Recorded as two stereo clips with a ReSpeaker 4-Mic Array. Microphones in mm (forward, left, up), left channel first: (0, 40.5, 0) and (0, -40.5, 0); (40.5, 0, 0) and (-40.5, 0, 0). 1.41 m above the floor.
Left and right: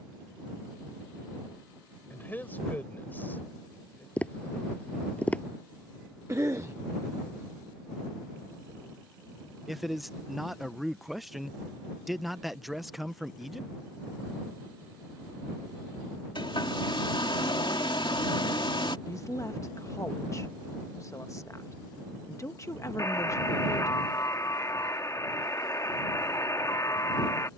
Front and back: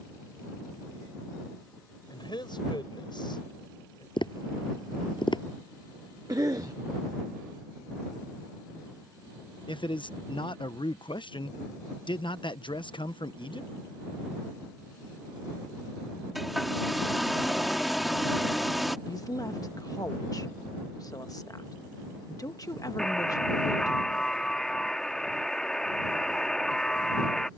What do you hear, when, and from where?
2.1 s a man speaking: 20° left
4.2 s tapping: 15° left
6.3 s a cough: 140° right
9.7 s a man speaking: straight ahead
16.4 s a hair dryer: 90° left
19.1 s a woman speaking: 40° left
23.0 s a buzzer: 80° left